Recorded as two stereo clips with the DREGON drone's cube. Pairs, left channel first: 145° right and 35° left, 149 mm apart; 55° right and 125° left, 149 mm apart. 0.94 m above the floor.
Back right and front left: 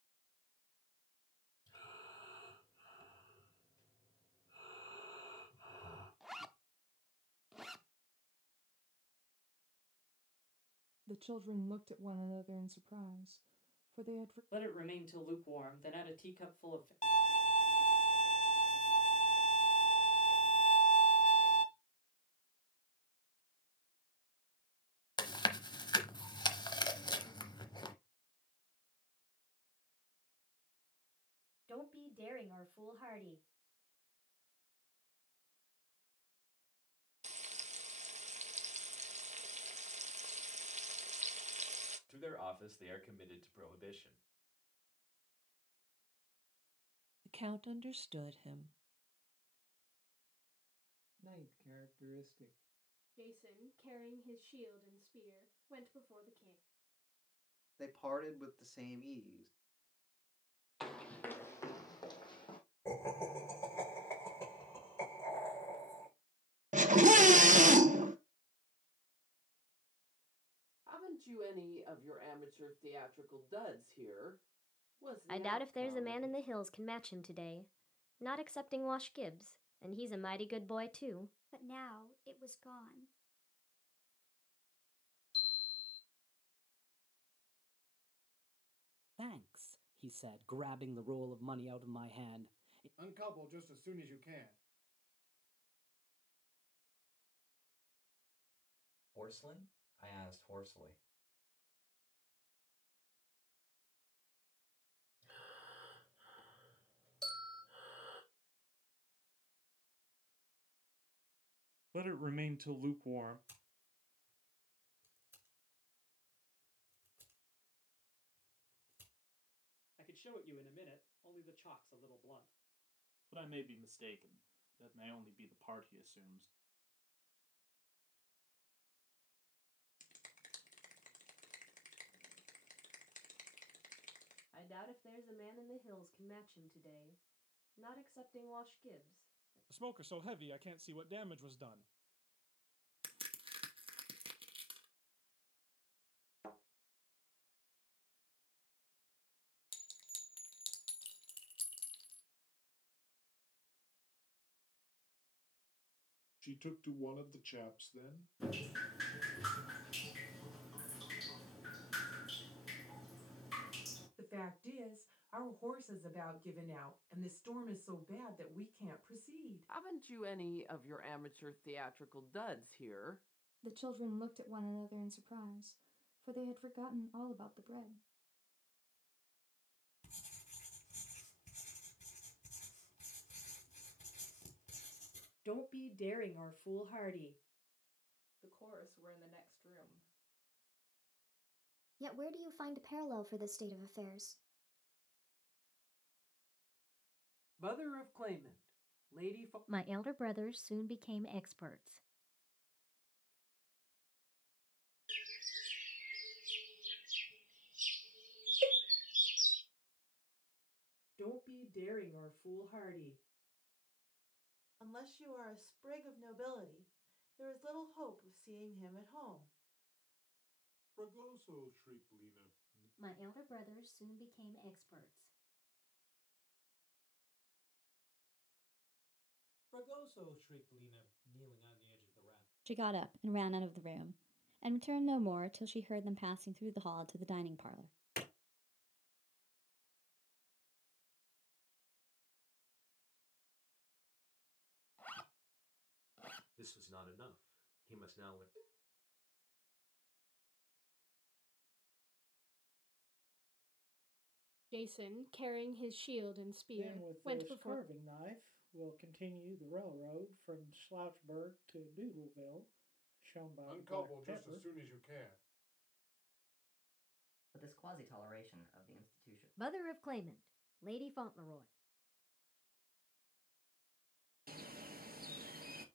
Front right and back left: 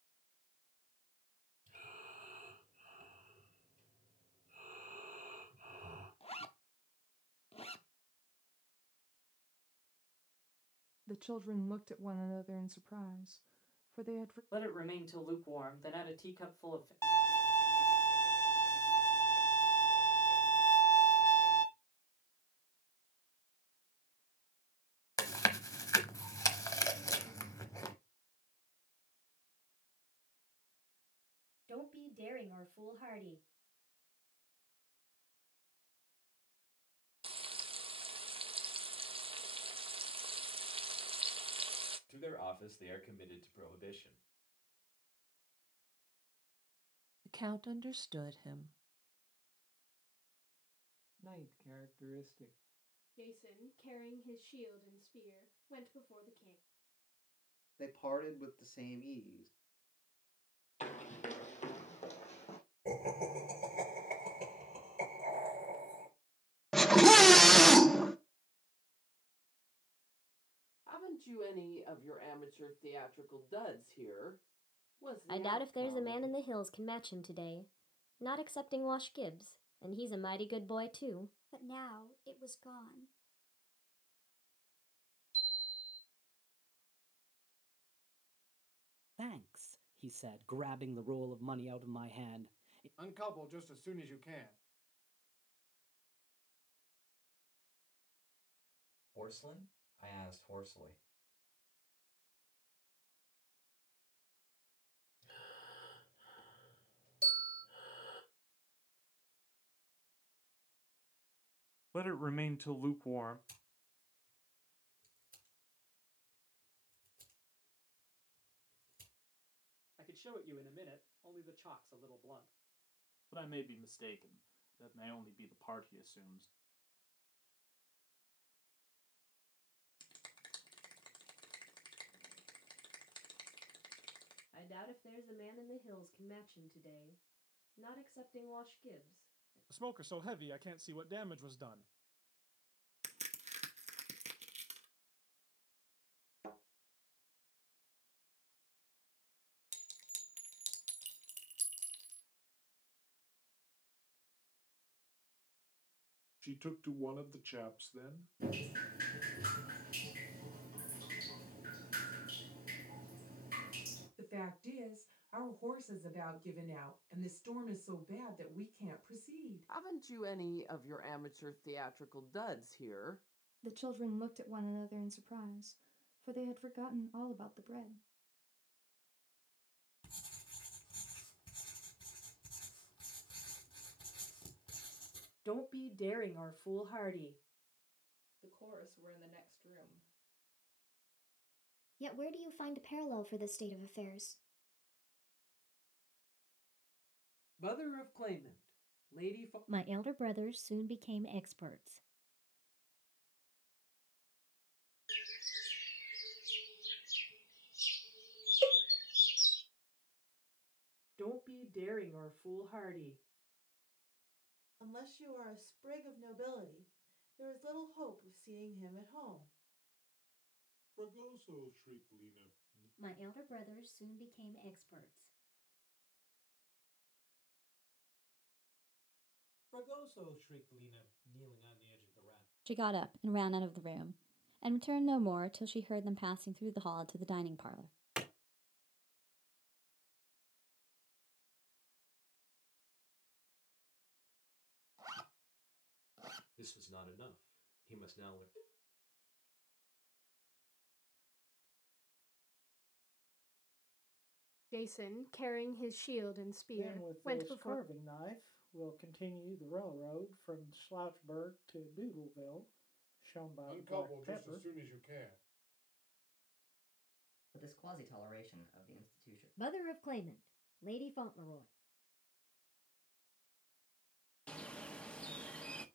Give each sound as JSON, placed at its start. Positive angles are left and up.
{"t": 1.7, "sound": "breathing", "azimuth_deg": 145, "distance_m": 5.5}
{"t": 6.2, "sound": "a zipper", "azimuth_deg": -55, "distance_m": 0.6}
{"t": 11.1, "sound": "a woman speaking", "azimuth_deg": 45, "distance_m": 0.5}
{"t": 14.5, "sound": "a man speaking", "azimuth_deg": -120, "distance_m": 2.5}
{"t": 17.0, "sound": "a violin", "azimuth_deg": -125, "distance_m": 1.3}
{"t": 25.2, "sound": "chewing", "azimuth_deg": -110, "distance_m": 0.9}
{"t": 31.7, "sound": "a woman speaking", "azimuth_deg": 115, "distance_m": 3.5}
{"t": 37.2, "sound": "frying", "azimuth_deg": 75, "distance_m": 0.6}
{"t": 42.1, "sound": "a man speaking", "azimuth_deg": -50, "distance_m": 3.0}
{"t": 47.2, "sound": "a woman speaking", "azimuth_deg": 65, "distance_m": 0.7}
{"t": 51.2, "sound": "a man speaking", "azimuth_deg": 50, "distance_m": 1.2}
{"t": 53.2, "sound": "a woman speaking", "azimuth_deg": -35, "distance_m": 2.5}
{"t": 57.8, "sound": "a man speaking", "azimuth_deg": -55, "distance_m": 1.9}
{"t": 60.8, "sound": "running footsteps", "azimuth_deg": -55, "distance_m": 1.5}
{"t": 62.9, "sound": "laughter", "azimuth_deg": 140, "distance_m": 5.0}
{"t": 66.7, "sound": "a scream", "azimuth_deg": 30, "distance_m": 0.9}
{"t": 70.9, "sound": "a woman speaking", "azimuth_deg": -25, "distance_m": 2.5}
{"t": 75.3, "sound": "a woman speaking", "azimuth_deg": -65, "distance_m": 0.5}
{"t": 81.5, "sound": "a woman speaking", "azimuth_deg": -70, "distance_m": 0.8}
{"t": 85.3, "sound": "a chime", "azimuth_deg": -90, "distance_m": 2.5}
{"t": 89.2, "sound": "a man speaking", "azimuth_deg": 80, "distance_m": 0.6}
{"t": 93.0, "sound": "a man speaking", "azimuth_deg": 30, "distance_m": 1.5}
{"t": 99.2, "sound": "a man speaking", "azimuth_deg": -90, "distance_m": 3.5}
{"t": 105.2, "sound": "breathing", "azimuth_deg": -45, "distance_m": 3.5}
{"t": 107.2, "sound": "a bell", "azimuth_deg": 125, "distance_m": 5.5}
{"t": 111.9, "sound": "a man speaking", "azimuth_deg": 20, "distance_m": 0.9}
{"t": 113.5, "sound": "scissors", "azimuth_deg": 110, "distance_m": 5.5}
{"t": 120.0, "sound": "a man speaking", "azimuth_deg": -175, "distance_m": 2.0}
{"t": 123.3, "sound": "a man speaking", "azimuth_deg": 5, "distance_m": 1.3}
{"t": 130.0, "sound": "a finger snap", "azimuth_deg": -115, "distance_m": 1.5}
{"t": 134.5, "sound": "a woman speaking", "azimuth_deg": -70, "distance_m": 1.9}
{"t": 139.7, "sound": "a man speaking", "azimuth_deg": 70, "distance_m": 0.6}
{"t": 143.0, "sound": "a crack", "azimuth_deg": 85, "distance_m": 1.1}
{"t": 146.4, "sound": "a thud", "azimuth_deg": 115, "distance_m": 3.5}
{"t": 149.7, "sound": "a clink", "azimuth_deg": 160, "distance_m": 1.0}
{"t": 156.4, "sound": "a man speaking", "azimuth_deg": -160, "distance_m": 1.8}
{"t": 158.4, "sound": "dripping", "azimuth_deg": 125, "distance_m": 4.0}
{"t": 164.2, "sound": "a woman speaking", "azimuth_deg": 110, "distance_m": 3.0}
{"t": 169.7, "sound": "a woman speaking", "azimuth_deg": -75, "distance_m": 0.5}
{"t": 173.6, "sound": "a woman speaking", "azimuth_deg": 85, "distance_m": 1.5}
{"t": 180.0, "sound": "writing", "azimuth_deg": -110, "distance_m": 2.5}
{"t": 185.4, "sound": "a woman speaking", "azimuth_deg": -115, "distance_m": 1.7}
{"t": 188.4, "sound": "a woman speaking", "azimuth_deg": 140, "distance_m": 5.0}
{"t": 192.0, "sound": "a woman speaking", "azimuth_deg": -30, "distance_m": 1.1}
{"t": 197.6, "sound": "a woman speaking", "azimuth_deg": -45, "distance_m": 1.8}
{"t": 199.7, "sound": "a woman speaking", "azimuth_deg": 115, "distance_m": 0.5}
{"t": 205.1, "sound": "a bird", "azimuth_deg": 10, "distance_m": 0.9}
{"t": 208.6, "sound": "a cowbell", "azimuth_deg": 55, "distance_m": 0.6}
{"t": 211.2, "sound": "a woman speaking", "azimuth_deg": -160, "distance_m": 2.0}
{"t": 214.8, "sound": "a woman speaking", "azimuth_deg": 120, "distance_m": 3.5}
{"t": 221.0, "sound": "a man speaking", "azimuth_deg": 110, "distance_m": 3.0}
{"t": 223.0, "sound": "a woman speaking", "azimuth_deg": -80, "distance_m": 2.5}
{"t": 229.7, "sound": "a man speaking", "azimuth_deg": -95, "distance_m": 3.0}
{"t": 232.7, "sound": "a woman speaking", "azimuth_deg": 75, "distance_m": 0.5}
{"t": 238.2, "sound": "a clap", "azimuth_deg": -150, "distance_m": 2.0}
{"t": 245.0, "sound": "a zipper", "azimuth_deg": 150, "distance_m": 0.8}
{"t": 246.6, "sound": "a man speaking", "azimuth_deg": -40, "distance_m": 3.5}
{"t": 248.6, "sound": "a cowbell", "azimuth_deg": -30, "distance_m": 2.0}
{"t": 254.7, "sound": "a woman speaking", "azimuth_deg": 5, "distance_m": 0.7}
{"t": 256.8, "sound": "a man speaking", "azimuth_deg": 5, "distance_m": 1.4}
{"t": 263.7, "sound": "a man speaking", "azimuth_deg": 125, "distance_m": 4.0}
{"t": 267.5, "sound": "a man speaking", "azimuth_deg": -65, "distance_m": 3.5}
{"t": 269.6, "sound": "a woman speaking", "azimuth_deg": -50, "distance_m": 0.6}
{"t": 274.5, "sound": "a bird", "azimuth_deg": 25, "distance_m": 1.1}